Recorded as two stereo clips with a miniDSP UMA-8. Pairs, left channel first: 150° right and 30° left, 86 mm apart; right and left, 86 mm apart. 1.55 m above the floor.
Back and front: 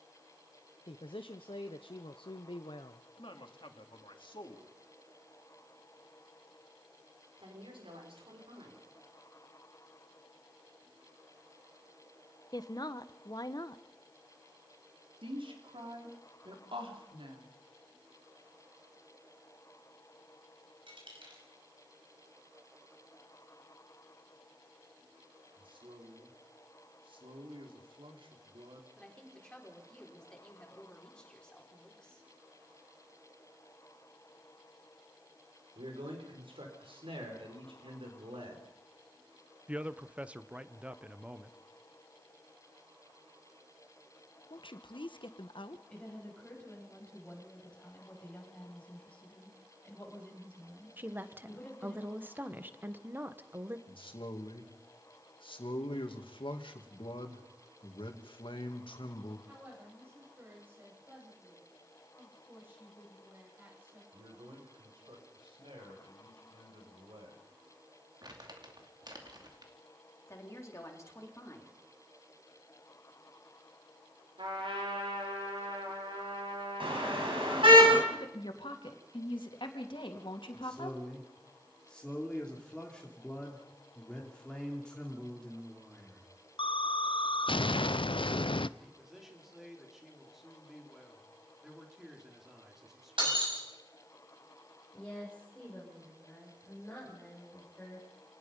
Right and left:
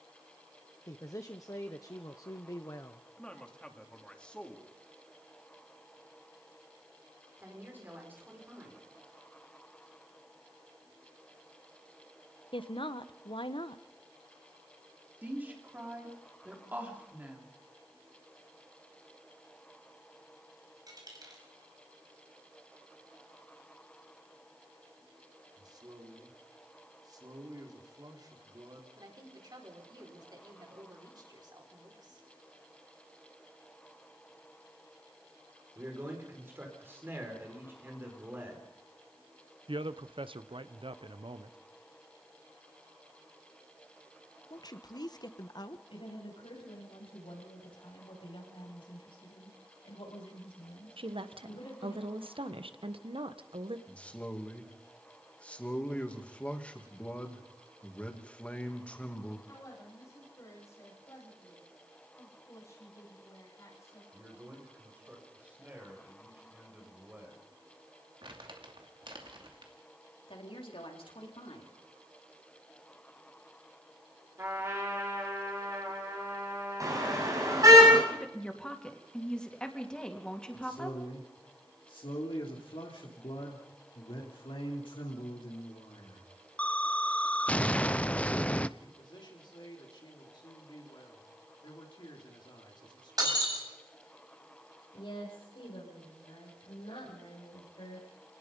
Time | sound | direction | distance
0.9 | a man speaking | 140° right | 0.8 m
3.2 | a man speaking | 170° right | 2.5 m
7.4 | a woman speaking | 20° left | 6.5 m
12.5 | a woman speaking | 105° right | 1.0 m
15.2 | a woman speaking | 20° left | 4 m
20.9 | a dropped coin | 45° left | 5 m
25.6 | a man speaking | 45° left | 4 m
29.0 | a woman speaking | 130° left | 4.5 m
35.8 | a man speaking | 25° left | 5.5 m
39.7 | a man speaking | 105° left | 0.8 m
44.5 | a woman speaking | 130° right | 1.1 m
45.9 | a woman speaking | 75° right | 7.5 m
51.0 | a woman speaking | 100° left | 1.3 m
53.9 | a man speaking | 165° right | 2.5 m
59.5 | a woman speaking | 35° right | 9.5 m
64.1 | a man speaking | 20° left | 6.5 m
68.2 | crumpling | 65° left | 2.5 m
70.3 | a woman speaking | 95° right | 4 m
74.4 | a trumpet | 30° left | 5 m
76.8 | a car horn | 40° left | 6 m
78.1 | a woman speaking | 170° right | 3 m
80.5 | a man speaking | 70° right | 3 m
86.6 | an explosion | 165° right | 0.5 m
88.8 | a man speaking | 55° right | 4.5 m
93.2 | breaking glass | 45° left | 6.5 m
94.9 | a woman speaking | 70° right | 6.5 m